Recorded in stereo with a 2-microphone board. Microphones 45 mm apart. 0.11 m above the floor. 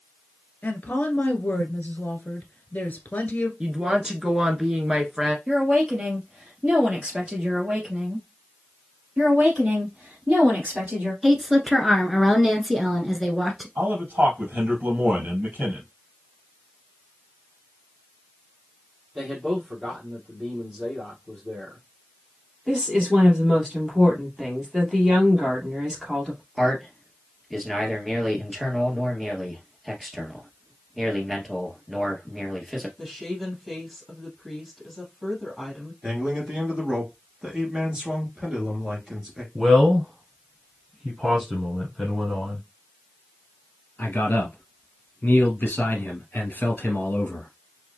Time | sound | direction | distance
0.6 | a woman speaking | 35° left (ahead or behind) | 1.4 m
3.6 | a woman speaking | 15° right (ahead or behind) | 1.1 m
5.5 | a woman speaking | 25° right (ahead or behind) | 2 m
9.2 | a woman speaking | 30° right (ahead or behind) | 3 m
11.2 | a woman speaking | 5° right (ahead or behind) | 1.1 m
13.8 | a man speaking | 40° right (ahead or behind) | 3.5 m
19.1 | a man speaking | 15° right (ahead or behind) | 2.5 m
22.7 | a woman speaking | 20° right (ahead or behind) | 2.5 m
26.6 | a man speaking | 5° left (ahead or behind) | 1.7 m
33.0 | a woman speaking | 5° right (ahead or behind) | 2.5 m
36.0 | a man speaking | 15° right (ahead or behind) | 2 m
39.5 | a man speaking | 5° right (ahead or behind) | 3 m
44.0 | a man speaking | 45° left (ahead or behind) | 1.8 m